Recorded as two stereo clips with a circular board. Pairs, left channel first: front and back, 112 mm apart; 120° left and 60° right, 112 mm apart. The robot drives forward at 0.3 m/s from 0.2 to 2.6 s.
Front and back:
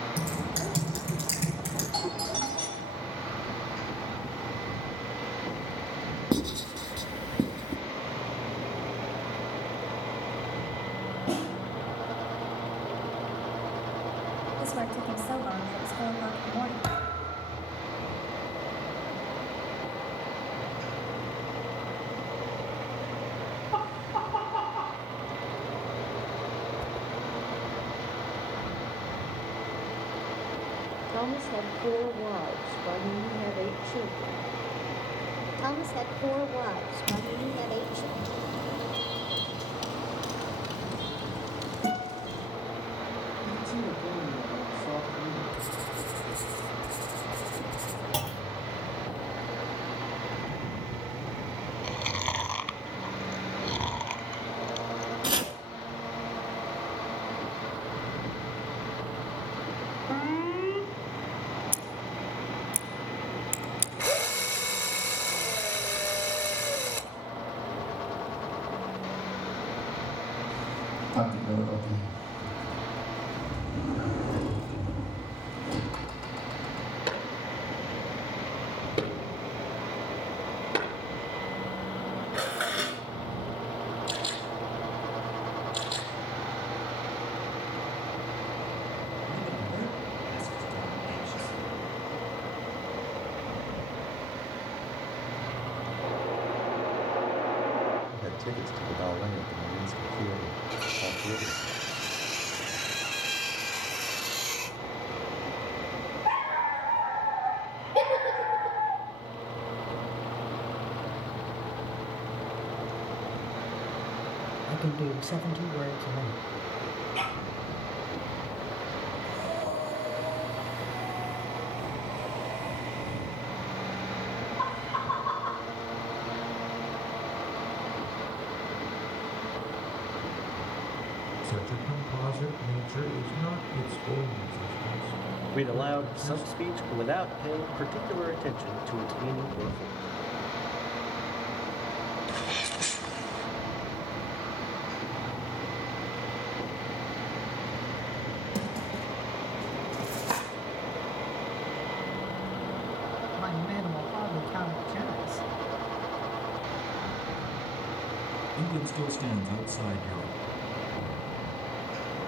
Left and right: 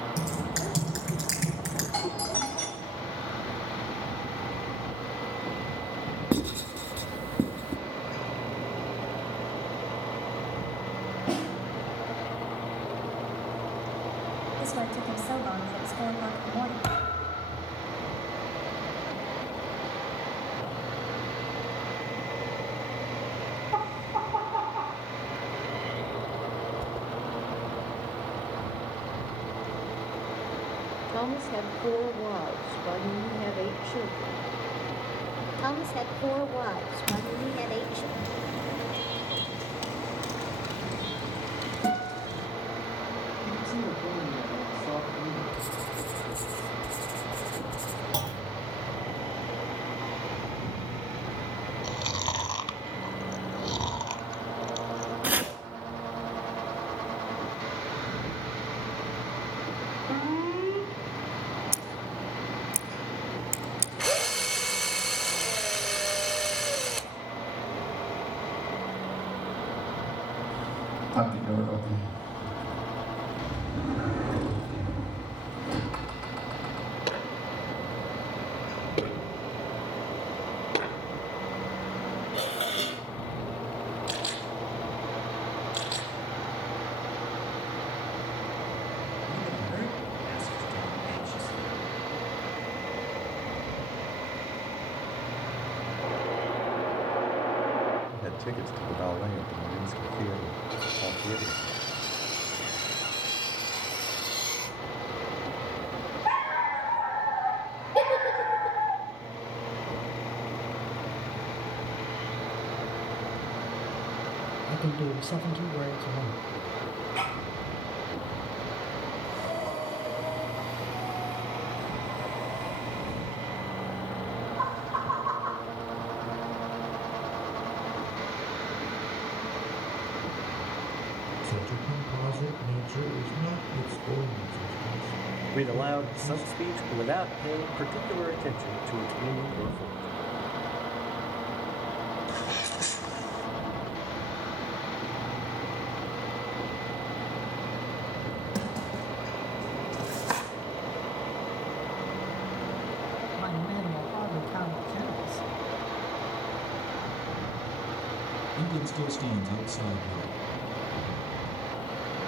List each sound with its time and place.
0.2 s typing on a keyboard: 145° right, 5.5 m
1.9 s a doorbell: 175° right, 3 m
6.3 s writing: 130° right, 1.8 m
11.3 s a snare drum: 160° right, 6.5 m
14.6 s a woman speaking: 115° right, 2 m
16.8 s a thud: 150° left, 2.5 m
23.7 s laughter: 85° right, 1.1 m
26.8 s a whoosh: 75° right, 1.1 m
31.1 s a woman speaking: 160° left, 0.9 m
35.6 s a woman speaking: 170° left, 1.3 m
37.1 s footsteps: 150° right, 1.7 m; by 42.5 s 125° right, 5 m
41.8 s a guitar: 170° right, 10 m
43.4 s a man speaking: 135° right, 6.5 m
45.5 s writing: 150° left, 1.2 m
48.1 s a clunk: 85° right, 1.2 m
51.8 s chewing: 80° left, 0.8 m
55.2 s chopping: 135° right, 1.4 m
60.1 s an alarm: 70° right, 1.1 m
61.7 s scissors: 115° right, 0.8 m
64.0 s a drill: 40° left, 1.3 m
70.5 s a sliding door: 140° right, 7 m
77.1 s a clap: 145° left, 5 m
82.3 s dishes clattering: 110° left, 3.5 m
84.1 s a camera shutter: 140° right, 9 m
89.3 s a man speaking: 175° right, 7 m
96.0 s a whoosh: 175° left, 7 m
98.1 s a man speaking: 175° right, 1.0 m
100.7 s cutlery clinking: 90° left, 0.6 m
106.2 s a dog barking: 175° right, 6 m
108.0 s a giggle: 165° right, 4 m
114.7 s a man speaking: 110° left, 1.3 m
117.2 s a dog barking: 170° right, 3 m
119.2 s breathing: 160° right, 6.5 m
124.6 s laughter: 50° right, 1.5 m
131.4 s a man speaking: 70° right, 3 m
135.5 s a man speaking: 110° right, 1.0 m
142.3 s a sneeze: 85° left, 1.1 m
148.6 s a drawer: 140° right, 6 m
153.4 s a man speaking: 95° left, 1.5 m
158.6 s a man speaking: 110° left, 2 m